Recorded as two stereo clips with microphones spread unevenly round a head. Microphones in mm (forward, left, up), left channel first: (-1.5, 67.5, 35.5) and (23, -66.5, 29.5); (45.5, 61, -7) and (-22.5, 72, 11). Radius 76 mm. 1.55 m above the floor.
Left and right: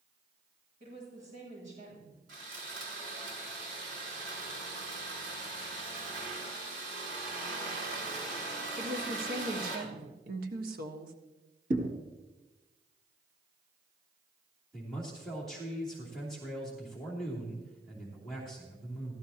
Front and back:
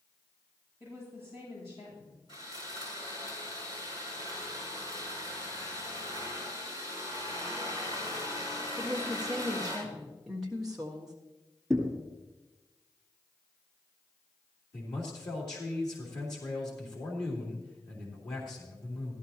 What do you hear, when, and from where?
0.8 s a woman speaking: 50° right, 7.5 m
2.3 s sawing: 70° right, 6.5 m
8.8 s a woman speaking: 100° right, 1.4 m
11.7 s a thud: 105° right, 2.5 m
14.7 s a man speaking: 15° left, 3 m